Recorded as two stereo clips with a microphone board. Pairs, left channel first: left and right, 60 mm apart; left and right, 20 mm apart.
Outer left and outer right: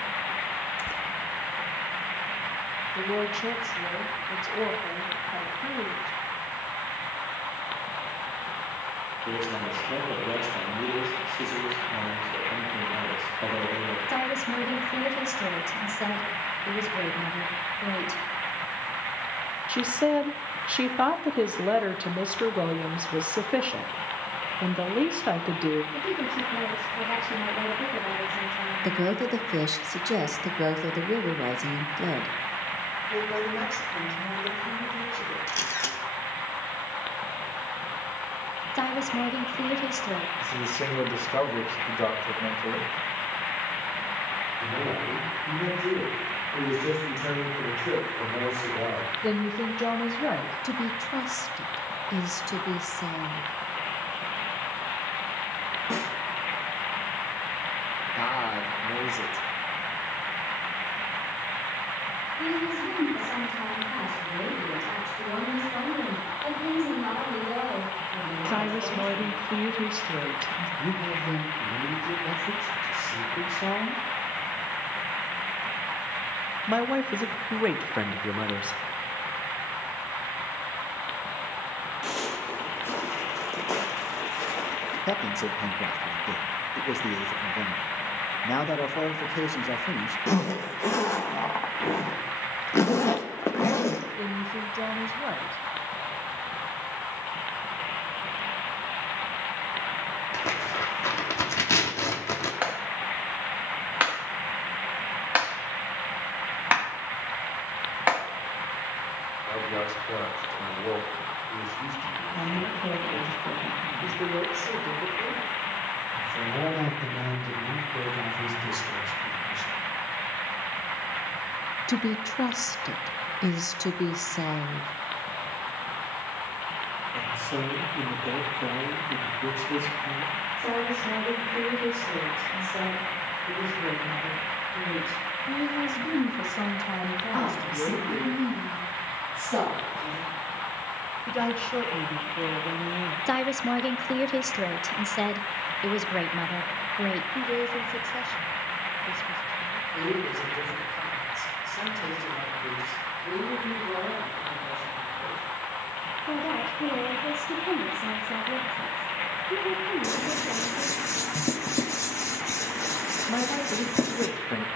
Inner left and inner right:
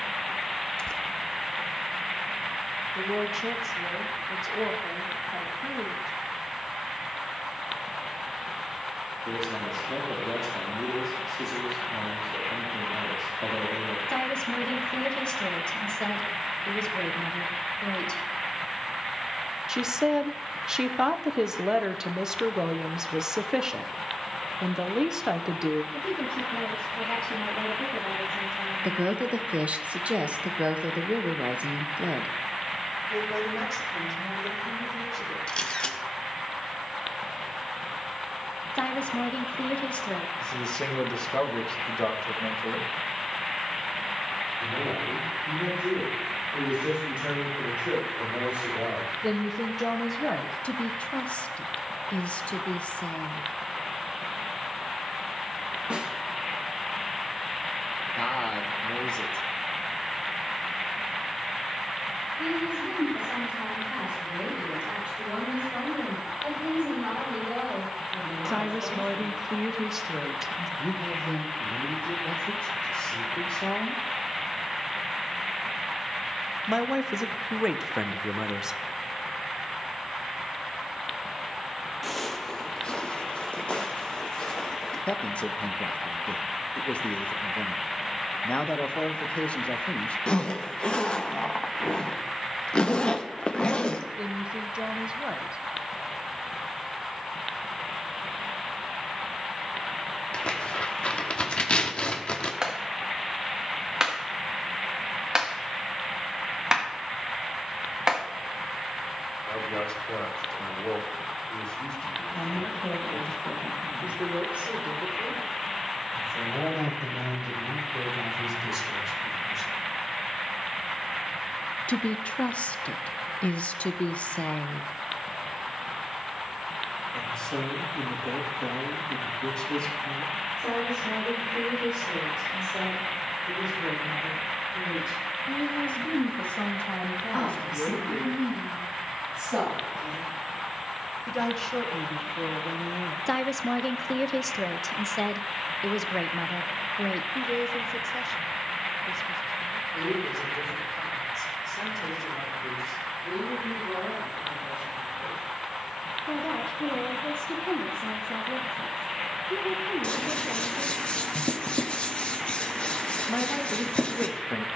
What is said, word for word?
The Lord Chancellor, its oracle, had approved. Based on the strength of works by Needles, Scissors, Knives, or anything else, although they were... Cyrus Modi cleared his throat and said, "It was great, Mother, great." She said she thought that his letter to Mister Williams was sufficient, and the least I could do... If you can keep notes, perhaps you might write a book about it sometime. The growth of the fish suggests the growth of the river rising in flood. Built by the Mexicans more than a hundred years ago. Cyrus Morgan cleared his throat. This is a single discovery, the doctor mentally. No, he went through it. He was just returning from a trip from Moore Cigar. Then you think John is right? To be trusted is to be sad. God knows it. It has been for some time past greatly attached to Ormond's London, a pleasing army though. Cyrus Marty cleared his throat. You have then limited your efforts to sacred song? My wife is a great friend of your mother's. Captain, said Pencroft to the king. It was the eighth of November. Now that our fortifications are finished... Then you think John is right? Douglas crouched and awoke. He was used to doing I'm not careful to put up. Is the road so difficult? For all that, the man did not break off his discourse, Peters. To be trusted is to be sorry. And so, in the dark valley in which this camp... Cyrus Morgan cleared his throat and said, "It was great, Mother, great. It has been for some time past. Ah, greatly. Sorry, Peter. He died shortly before one a m Cyrus Morgan cleared his throat and said, "It was great, Mother, great." Two days in succession. Christmas tree. Food is of different kinds. Some tasted like goose. They would be raw in comparison to both. For that, the Lord was stupendous in its magnificence. He had intended to perform... My wife is a great friend.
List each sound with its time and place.
0.8 s tearing paper: 35° left (ahead or behind), 0.6 m
2.9 s a woman speaking: 5° right (ahead or behind), 1.6 m
9.2 s a man speaking: centre (ahead or behind), 2.5 m
14.1 s a woman speaking: 50° left (ahead or behind), 1.4 m
19.7 s a woman speaking: 20° right (ahead or behind), 0.6 m
25.9 s a woman speaking: 70° left (ahead or behind), 2 m
28.8 s a woman speaking: 85° right, 0.8 m
33.1 s a woman speaking: 10° left (ahead or behind), 3 m
35.5 s a camera shutter: 45° left (ahead or behind), 1.0 m
38.8 s a woman speaking: 75° left (ahead or behind), 1.0 m
40.4 s a man speaking: 45° left (ahead or behind), 1.4 m
44.6 s a man speaking: 50° right (ahead or behind), 4.5 m
49.2 s a woman speaking: 5° left (ahead or behind), 0.8 m
50.6 s a woman speaking: 70° left (ahead or behind), 0.7 m
55.9 s a snare drum: 55° right (ahead or behind), 1.3 m
58.1 s a man speaking: 55° left (ahead or behind), 1.3 m
62.4 s a woman speaking: 55° right (ahead or behind), 5.5 m
68.5 s a woman speaking: 20° right (ahead or behind), 1.1 m
70.8 s a man speaking: 60° left (ahead or behind), 1.0 m
76.7 s a man speaking: 20° right (ahead or behind), 0.5 m
82.0 s footsteps: 10° right (ahead or behind), 1.2 m; by 85.0 s 70° left (ahead or behind), 4.5 m
85.1 s a man speaking: 60° left (ahead or behind), 0.7 m
90.3 s a zipper: 50° left (ahead or behind), 1.0 m
94.2 s a woman speaking: 50° right (ahead or behind), 0.6 m
100.3 s tearing paper: 50° left (ahead or behind), 1.1 m
102.6 s a clap: 30° right (ahead or behind), 1.5 m
109.5 s a man speaking: 55° left (ahead or behind), 3.5 m
112.3 s a man speaking: 55° left (ahead or behind), 4 m
114.0 s a woman speaking: 75° right (ahead or behind), 4 m
116.2 s a man speaking: 10° right (ahead or behind), 5 m
121.9 s a woman speaking: 75° left (ahead or behind), 0.5 m
127.1 s a man speaking: 40° left (ahead or behind), 2 m
130.6 s a woman speaking: 40° right (ahead or behind), 3.5 m
135.5 s a woman speaking: 90° left, 1.4 m
137.3 s a woman speaking: 35° right (ahead or behind), 7 m
141.3 s a woman speaking: 20° left (ahead or behind), 1.1 m
143.3 s a woman speaking: 5° left (ahead or behind), 0.5 m
147.3 s a woman speaking: 10° left (ahead or behind), 0.7 m
149.9 s a man speaking: 5° left (ahead or behind), 4.5 m
153.2 s a man speaking: 60° right (ahead or behind), 6.5 m
156.3 s a woman speaking: 65° left (ahead or behind), 1.1 m
160.0 s scissors: 55° left (ahead or behind), 0.8 m
163.3 s a man speaking: 70° left (ahead or behind), 1.7 m